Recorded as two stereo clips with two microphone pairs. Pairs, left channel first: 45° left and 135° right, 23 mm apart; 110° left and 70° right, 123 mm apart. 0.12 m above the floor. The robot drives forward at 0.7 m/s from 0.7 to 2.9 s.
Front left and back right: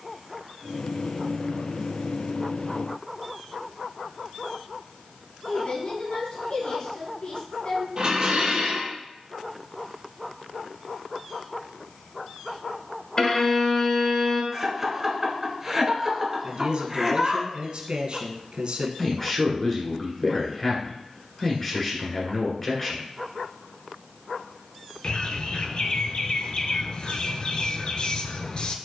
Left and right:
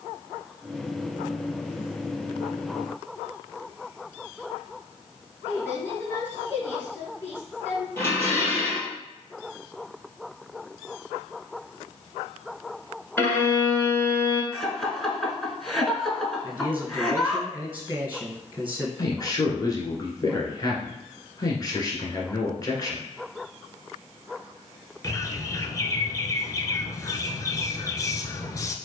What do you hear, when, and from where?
5.5 s a woman speaking: 40° left, 2.0 m
8.0 s dishes clattering: 175° left, 1.9 m
13.2 s a violin: 55° left, 1.2 m
14.5 s laughter: 170° right, 1.3 m
16.4 s a man speaking: 140° right, 1.6 m
19.0 s a man speaking: 110° left, 1.7 m
25.0 s a bird: 60° left, 0.5 m